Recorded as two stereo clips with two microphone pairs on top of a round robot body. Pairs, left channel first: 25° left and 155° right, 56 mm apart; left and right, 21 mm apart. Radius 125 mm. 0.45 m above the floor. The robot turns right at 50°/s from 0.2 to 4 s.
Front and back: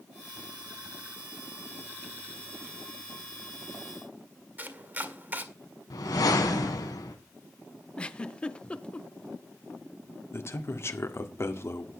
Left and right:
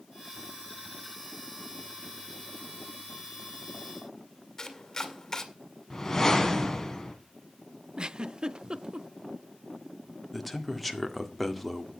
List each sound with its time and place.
4.6 s chopping: 160° left, 2 m
5.9 s a whoosh: 20° left, 1.9 m
8.0 s a giggle: 50° right, 0.8 m
10.3 s a man speaking: 5° right, 1.9 m